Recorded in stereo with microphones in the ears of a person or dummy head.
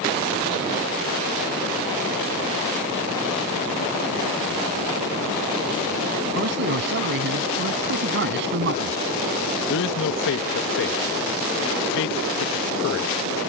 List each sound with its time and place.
6.3 s a man speaking: 60° right (ahead or behind)
9.7 s a man speaking: 65° left (ahead or behind)